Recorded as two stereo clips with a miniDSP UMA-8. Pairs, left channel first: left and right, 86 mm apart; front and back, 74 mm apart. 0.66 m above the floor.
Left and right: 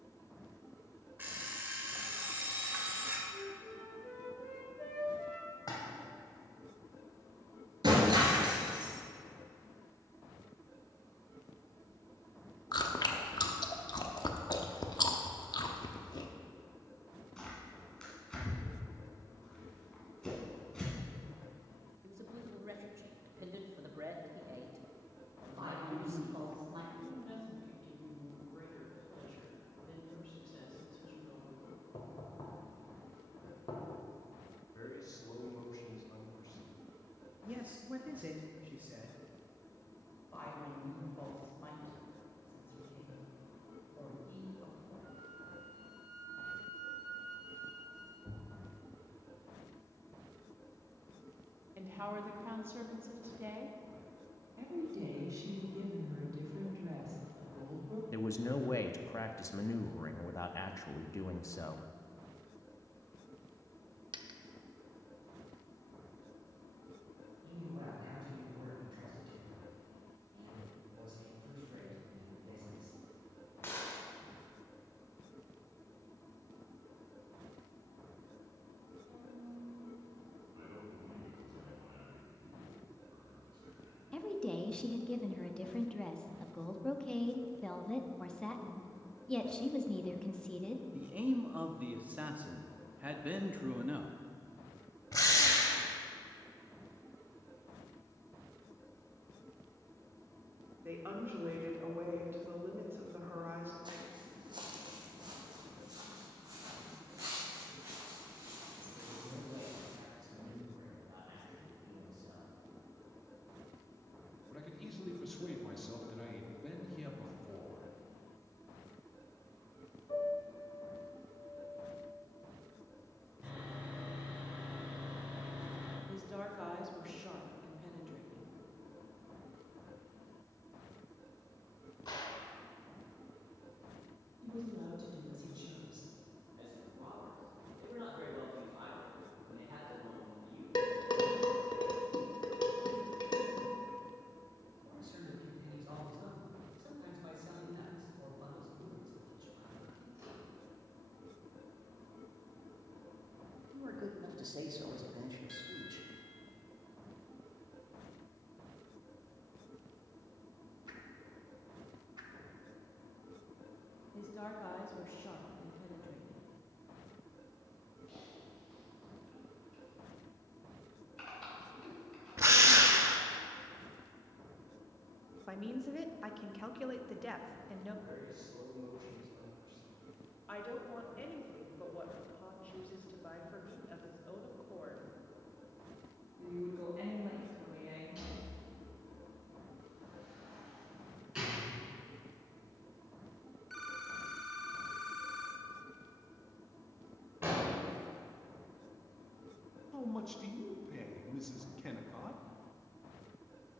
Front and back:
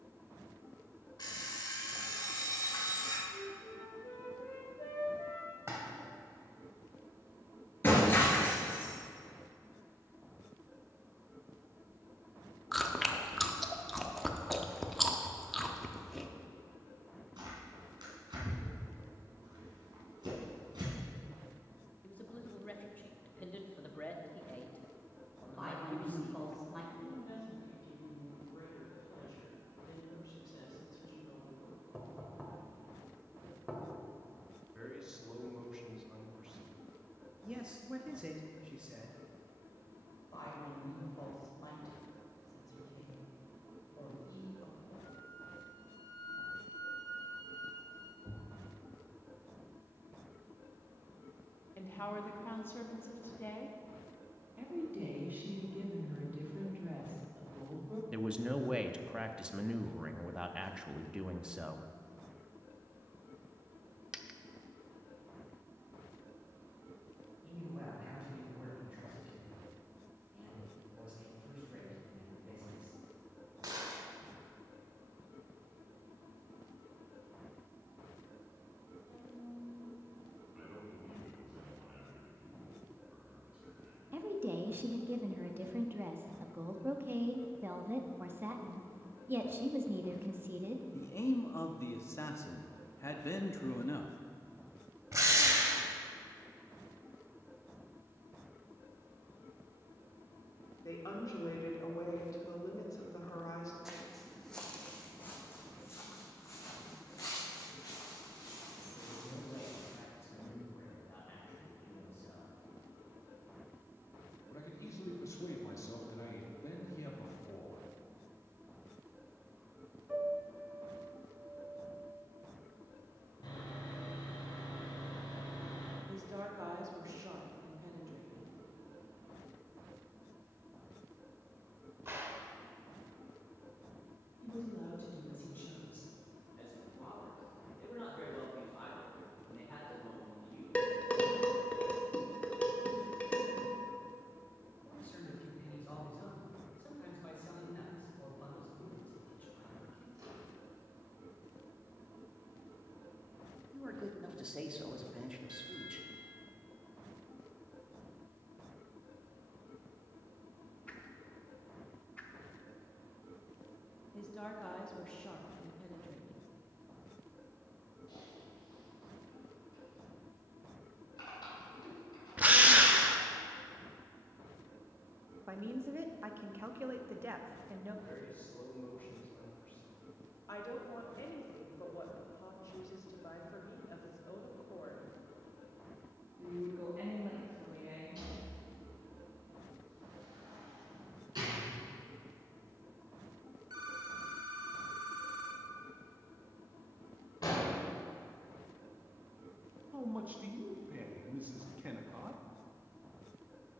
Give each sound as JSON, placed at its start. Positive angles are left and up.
{"t": 1.2, "sound": "an alarm clock", "azimuth_deg": -25, "distance_m": 1.3}
{"t": 3.3, "sound": "a flute", "azimuth_deg": 15, "distance_m": 3.5}
{"t": 5.7, "sound": "a splash", "azimuth_deg": 130, "distance_m": 2.5}
{"t": 7.8, "sound": "breaking glass", "azimuth_deg": -65, "distance_m": 2.0}
{"t": 12.7, "sound": "chewing", "azimuth_deg": 85, "distance_m": 0.8}
{"t": 17.4, "sound": "tearing paper", "azimuth_deg": 170, "distance_m": 3.0}
{"t": 22.0, "sound": "a man speaking", "azimuth_deg": -55, "distance_m": 1.0}
{"t": 25.6, "sound": "a woman speaking", "azimuth_deg": -90, "distance_m": 2.5}
{"t": 27.0, "sound": "a woman speaking", "azimuth_deg": 15, "distance_m": 1.9}
{"t": 31.9, "sound": "knocking", "azimuth_deg": 95, "distance_m": 1.5}
{"t": 34.7, "sound": "a man speaking", "azimuth_deg": 100, "distance_m": 1.3}
{"t": 37.4, "sound": "a man speaking", "azimuth_deg": -120, "distance_m": 0.8}
{"t": 40.3, "sound": "a woman speaking", "azimuth_deg": 25, "distance_m": 3.0}
{"t": 45.0, "sound": "a flute", "azimuth_deg": -5, "distance_m": 3.0}
{"t": 48.2, "sound": "a thud", "azimuth_deg": -155, "distance_m": 3.5}
{"t": 51.8, "sound": "a woman speaking", "azimuth_deg": -45, "distance_m": 1.0}
{"t": 54.6, "sound": "a woman speaking", "azimuth_deg": -120, "distance_m": 1.7}
{"t": 58.1, "sound": "a man speaking", "azimuth_deg": 110, "distance_m": 0.6}
{"t": 64.1, "sound": "a dropped coin", "azimuth_deg": -100, "distance_m": 0.6}
{"t": 67.4, "sound": "a man speaking", "azimuth_deg": -105, "distance_m": 3.0}
{"t": 73.6, "sound": "a gunshot", "azimuth_deg": 150, "distance_m": 1.3}
{"t": 79.1, "sound": "a violin", "azimuth_deg": -40, "distance_m": 4.0}
{"t": 80.5, "sound": "a man speaking", "azimuth_deg": -105, "distance_m": 1.5}
{"t": 84.1, "sound": "a woman speaking", "azimuth_deg": 160, "distance_m": 0.8}
{"t": 90.9, "sound": "a man speaking", "azimuth_deg": -25, "distance_m": 0.7}
{"t": 95.1, "sound": "a drill", "azimuth_deg": 135, "distance_m": 1.2}
{"t": 100.8, "sound": "a woman speaking", "azimuth_deg": -30, "distance_m": 1.6}
{"t": 103.8, "sound": "footsteps", "azimuth_deg": -95, "distance_m": 1.7}
{"t": 108.9, "sound": "a man speaking", "azimuth_deg": -55, "distance_m": 4.0}
{"t": 114.5, "sound": "a man speaking", "azimuth_deg": 5, "distance_m": 1.5}
{"t": 120.1, "sound": "a piano", "azimuth_deg": 110, "distance_m": 1.9}
{"t": 123.4, "sound": "sawing", "azimuth_deg": -15, "distance_m": 2.5}
{"t": 126.1, "sound": "a woman speaking", "azimuth_deg": -175, "distance_m": 1.4}
{"t": 132.1, "sound": "a gunshot", "azimuth_deg": 125, "distance_m": 0.9}
{"t": 134.4, "sound": "a woman speaking", "azimuth_deg": -65, "distance_m": 3.5}
{"t": 136.6, "sound": "a man speaking", "azimuth_deg": -65, "distance_m": 2.0}
{"t": 140.8, "sound": "dishes clattering", "azimuth_deg": 70, "distance_m": 0.9}
{"t": 144.8, "sound": "a man speaking", "azimuth_deg": -70, "distance_m": 2.5}
{"t": 150.2, "sound": "a microwave", "azimuth_deg": -145, "distance_m": 2.5}
{"t": 153.7, "sound": "a man speaking", "azimuth_deg": -105, "distance_m": 1.2}
{"t": 155.5, "sound": "a chime", "azimuth_deg": 170, "distance_m": 3.5}
{"t": 160.9, "sound": "a whoosh", "azimuth_deg": -70, "distance_m": 1.0}
{"t": 164.1, "sound": "a woman speaking", "azimuth_deg": 70, "distance_m": 0.8}
{"t": 168.1, "sound": "typing on a keyboard", "azimuth_deg": 5, "distance_m": 4.0}
{"t": 172.4, "sound": "a drill", "azimuth_deg": -120, "distance_m": 0.8}
{"t": 175.5, "sound": "a woman speaking", "azimuth_deg": 180, "distance_m": 0.7}
{"t": 178.1, "sound": "a man speaking", "azimuth_deg": -70, "distance_m": 2.0}
{"t": 180.5, "sound": "a woman speaking", "azimuth_deg": 25, "distance_m": 1.3}
{"t": 186.4, "sound": "a woman speaking", "azimuth_deg": -140, "distance_m": 1.4}
{"t": 188.2, "sound": "a rattle", "azimuth_deg": -170, "distance_m": 4.0}
{"t": 193.7, "sound": "a phone ringing", "azimuth_deg": 180, "distance_m": 1.0}
{"t": 197.4, "sound": "an explosion", "azimuth_deg": -30, "distance_m": 2.0}
{"t": 199.9, "sound": "a man speaking", "azimuth_deg": 170, "distance_m": 0.8}